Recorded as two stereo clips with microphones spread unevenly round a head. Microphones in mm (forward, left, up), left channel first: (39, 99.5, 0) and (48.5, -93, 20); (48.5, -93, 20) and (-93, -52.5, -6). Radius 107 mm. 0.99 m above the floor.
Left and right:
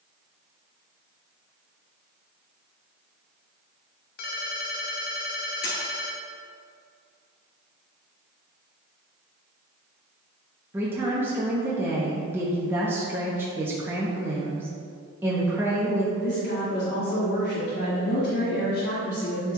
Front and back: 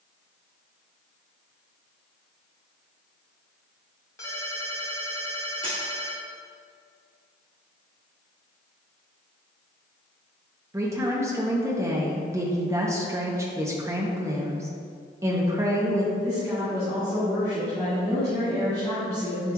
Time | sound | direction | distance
4.2 | a ringtone | 55° left | 0.9 m
5.6 | a dropped coin | 90° left | 1.5 m
10.7 | a woman speaking | 165° right | 0.7 m
16.2 | a woman speaking | 80° left | 1.9 m